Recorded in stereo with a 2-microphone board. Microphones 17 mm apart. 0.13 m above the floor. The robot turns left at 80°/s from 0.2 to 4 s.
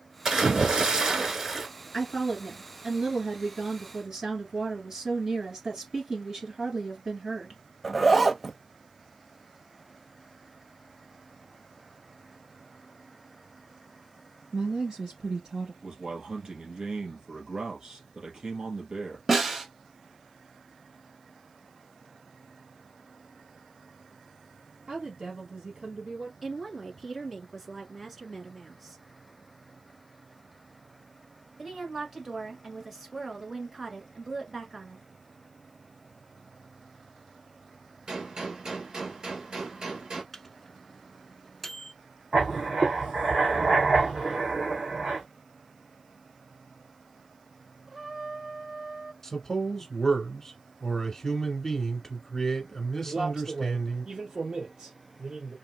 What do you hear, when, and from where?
0.2 s a splash: 50° right, 1.2 m; by 1.7 s 165° right, 1.2 m
1.9 s a woman speaking: 50° left, 1.9 m; by 7.6 s 115° right, 1.9 m
7.8 s a zipper: 10° right (ahead or behind), 0.6 m
14.5 s a woman speaking: 45° right (ahead or behind), 2.5 m
15.8 s a man speaking: 55° right (ahead or behind), 2.5 m
19.3 s a snare drum: 25° right (ahead or behind), 1.5 m
24.9 s a woman speaking: 60° right (ahead or behind), 2.5 m
26.4 s a woman speaking: 15° right (ahead or behind), 1.1 m
31.6 s a woman speaking: 25° right (ahead or behind), 1.4 m
38.1 s a gunshot: 55° right (ahead or behind), 1.3 m
40.3 s a microwave: 5° left (ahead or behind), 0.8 m
42.3 s writing: 80° right, 1.9 m
47.9 s a trumpet: 25° right (ahead or behind), 1.0 m
49.2 s a man speaking: 20° left (ahead or behind), 1.2 m
53.0 s a man speaking: 60° right (ahead or behind), 3 m